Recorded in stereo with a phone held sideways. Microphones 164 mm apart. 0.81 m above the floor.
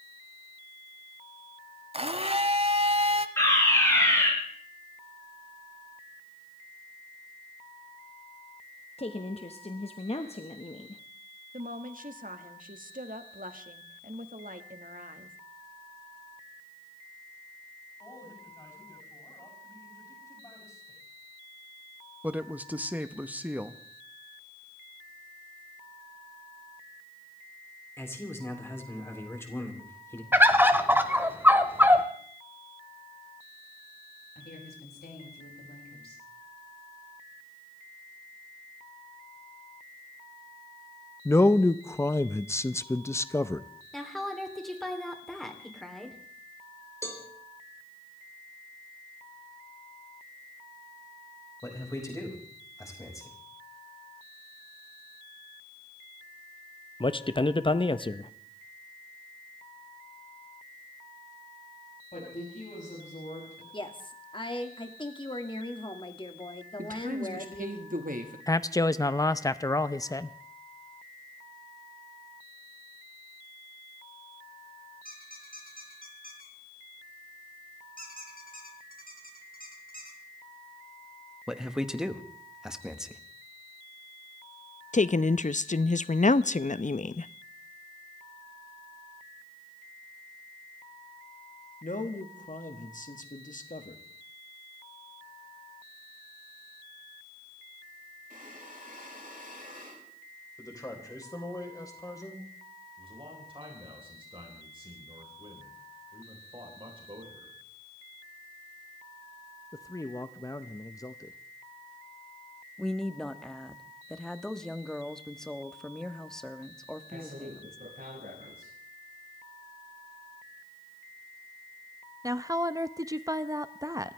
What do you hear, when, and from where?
1.9 s a blender: 40° right (ahead or behind), 0.8 m
3.4 s a fire alarm: 15° left (ahead or behind), 7 m
9.0 s a woman speaking: 40° left (ahead or behind), 1.1 m
11.5 s a woman speaking: 60° right (ahead or behind), 1.4 m
18.0 s a man speaking: 20° left (ahead or behind), 7.5 m
22.2 s a woman speaking: 10° right (ahead or behind), 0.8 m
28.0 s a man speaking: 15° left (ahead or behind), 2.5 m
30.3 s a bird: 15° right (ahead or behind), 1.1 m
34.4 s a woman speaking: 80° left, 6 m
41.2 s a man speaking: 15° left (ahead or behind), 0.6 m
43.9 s a woman speaking: centre (ahead or behind), 2.5 m
47.0 s a cowbell: 15° left (ahead or behind), 3 m
51.6 s a man speaking: 20° left (ahead or behind), 5 m
57.0 s a man speaking: 30° left (ahead or behind), 0.7 m
62.1 s a woman speaking: 55° left (ahead or behind), 6.5 m
63.7 s a woman speaking: 30° left (ahead or behind), 1.8 m
66.8 s a man speaking: 55° right (ahead or behind), 1.4 m
68.5 s a man speaking: 20° left (ahead or behind), 0.6 m
75.0 s a squeak: 60° left (ahead or behind), 2.5 m
81.5 s a man speaking: 5° right (ahead or behind), 1.2 m
84.9 s a woman speaking: 50° left (ahead or behind), 0.5 m
91.8 s a man speaking: 55° left (ahead or behind), 1.6 m
98.3 s breathing: 55° right (ahead or behind), 4.5 m
100.6 s a man speaking: 20° left (ahead or behind), 3.5 m
103.0 s a man speaking: 30° right (ahead or behind), 3.5 m
109.7 s a man speaking: 20° left (ahead or behind), 0.7 m
112.8 s a woman speaking: 5° left (ahead or behind), 1.0 m
117.1 s a man speaking: 65° right (ahead or behind), 4.5 m
122.2 s a woman speaking: 20° right (ahead or behind), 0.5 m